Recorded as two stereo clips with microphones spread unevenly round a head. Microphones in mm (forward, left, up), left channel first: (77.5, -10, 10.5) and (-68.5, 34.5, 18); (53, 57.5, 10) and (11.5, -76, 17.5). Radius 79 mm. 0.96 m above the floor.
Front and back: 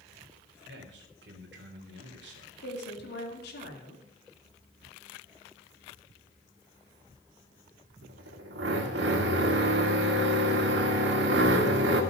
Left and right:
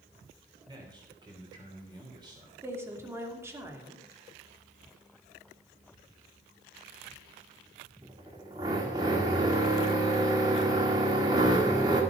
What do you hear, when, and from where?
0.7 s a man speaking: 175° right, 3 m
2.6 s a woman speaking: 35° right, 3 m
8.0 s a drill: 175° right, 1.8 m